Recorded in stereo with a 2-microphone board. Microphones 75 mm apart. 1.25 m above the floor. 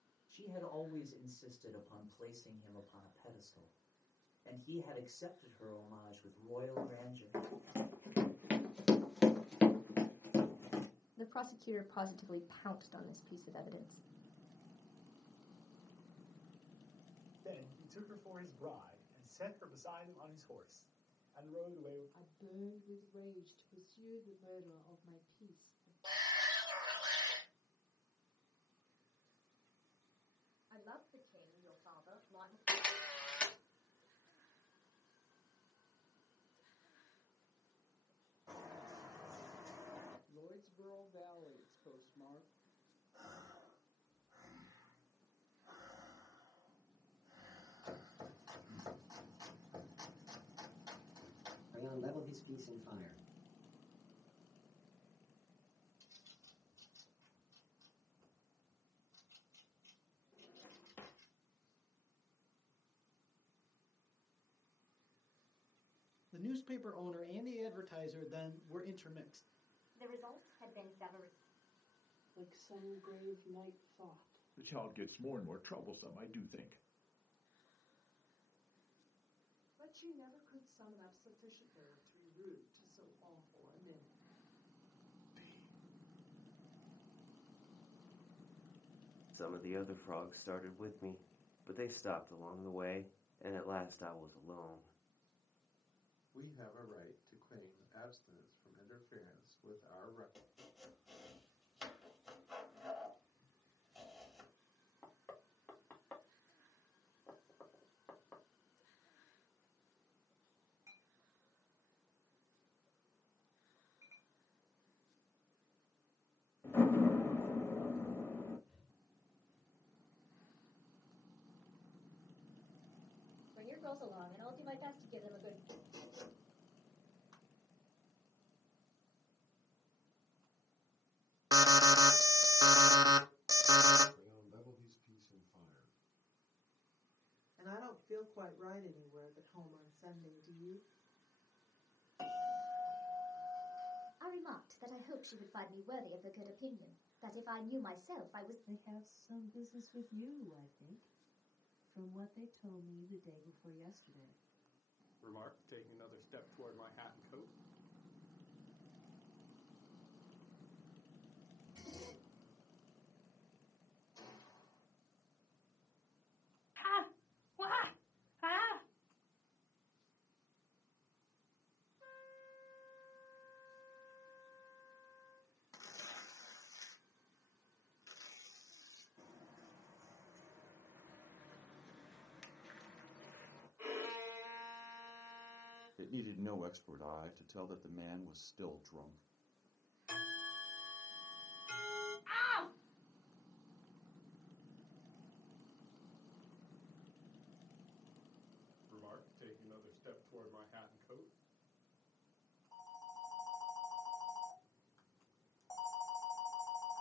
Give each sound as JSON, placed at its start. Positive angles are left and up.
{"t": 0.3, "sound": "a man speaking", "side_deg": 50, "distance_m": 1.2}
{"t": 6.8, "sound": "running footsteps", "side_deg": -45, "distance_m": 2.0}
{"t": 11.2, "sound": "a woman speaking", "side_deg": 70, "distance_m": 0.6}
{"t": 17.4, "sound": "a man speaking", "side_deg": -55, "distance_m": 2.0}
{"t": 22.1, "sound": "a woman speaking", "side_deg": 85, "distance_m": 1.1}
{"t": 26.0, "sound": "a shout", "side_deg": -70, "distance_m": 1.9}
{"t": 30.7, "sound": "a man speaking", "side_deg": -80, "distance_m": 1.0}
{"t": 32.7, "sound": "a camera shutter", "side_deg": 15, "distance_m": 1.0}
{"t": 38.5, "sound": "footsteps", "side_deg": -65, "distance_m": 2.5}
{"t": 40.3, "sound": "a woman speaking", "side_deg": 65, "distance_m": 0.7}
{"t": 43.1, "sound": "a gasp", "side_deg": -55, "distance_m": 1.2}
{"t": 47.8, "sound": "chopping", "side_deg": -70, "distance_m": 2.0}
{"t": 51.7, "sound": "a man speaking", "side_deg": -50, "distance_m": 1.3}
{"t": 56.0, "sound": "a bird", "side_deg": -40, "distance_m": 2.0}
{"t": 60.3, "sound": "a drawer", "side_deg": 20, "distance_m": 0.7}
{"t": 66.3, "sound": "a man speaking", "side_deg": -10, "distance_m": 0.9}
{"t": 70.0, "sound": "a woman speaking", "side_deg": -35, "distance_m": 1.6}
{"t": 72.3, "sound": "a woman speaking", "side_deg": -85, "distance_m": 2.0}
{"t": 74.6, "sound": "a man speaking", "side_deg": 25, "distance_m": 0.7}
{"t": 79.8, "sound": "a woman speaking", "side_deg": -60, "distance_m": 1.5}
{"t": 85.4, "sound": "whispering", "side_deg": -40, "distance_m": 2.5}
{"t": 89.3, "sound": "a man speaking", "side_deg": 30, "distance_m": 0.7}
{"t": 96.3, "sound": "a man speaking", "side_deg": 75, "distance_m": 1.3}
{"t": 100.3, "sound": "chopping", "side_deg": -10, "distance_m": 1.5}
{"t": 105.0, "sound": "knocking", "side_deg": 25, "distance_m": 1.2}
{"t": 110.9, "sound": "a clink", "side_deg": -45, "distance_m": 1.6}
{"t": 116.6, "sound": "a door slam", "side_deg": 30, "distance_m": 1.2}
{"t": 118.7, "sound": "breathing", "side_deg": -10, "distance_m": 1.0}
{"t": 123.5, "sound": "a woman speaking", "side_deg": -75, "distance_m": 2.0}
{"t": 125.7, "sound": "chopping", "side_deg": -75, "distance_m": 1.6}
{"t": 127.3, "sound": "crushing", "side_deg": -80, "distance_m": 2.5}
{"t": 131.5, "sound": "an alarm", "side_deg": -60, "distance_m": 0.6}
{"t": 134.2, "sound": "a man speaking", "side_deg": -80, "distance_m": 2.5}
{"t": 137.6, "sound": "a woman speaking", "side_deg": -55, "distance_m": 1.6}
{"t": 142.2, "sound": "a bell", "side_deg": -50, "distance_m": 1.7}
{"t": 144.2, "sound": "a woman speaking", "side_deg": -55, "distance_m": 0.9}
{"t": 148.7, "sound": "a woman speaking", "side_deg": -50, "distance_m": 1.7}
{"t": 155.2, "sound": "a man speaking", "side_deg": 50, "distance_m": 0.7}
{"t": 161.7, "sound": "a zipper", "side_deg": -85, "distance_m": 2.5}
{"t": 164.2, "sound": "a gunshot", "side_deg": 70, "distance_m": 1.5}
{"t": 166.8, "sound": "a scream", "side_deg": 25, "distance_m": 0.6}
{"t": 172.0, "sound": "a trumpet", "side_deg": -60, "distance_m": 1.3}
{"t": 175.7, "sound": "tearing paper", "side_deg": 50, "distance_m": 0.5}
{"t": 179.2, "sound": "footsteps", "side_deg": -50, "distance_m": 1.9}
{"t": 183.8, "sound": "a violin", "side_deg": -35, "distance_m": 2.5}
{"t": 186.0, "sound": "a man speaking", "side_deg": -60, "distance_m": 0.5}
{"t": 190.1, "sound": "a bell", "side_deg": -15, "distance_m": 1.5}
{"t": 192.3, "sound": "a shout", "side_deg": 0, "distance_m": 0.7}
{"t": 198.9, "sound": "a man speaking", "side_deg": -65, "distance_m": 2.0}
{"t": 202.7, "sound": "a phone ringing", "side_deg": 55, "distance_m": 1.2}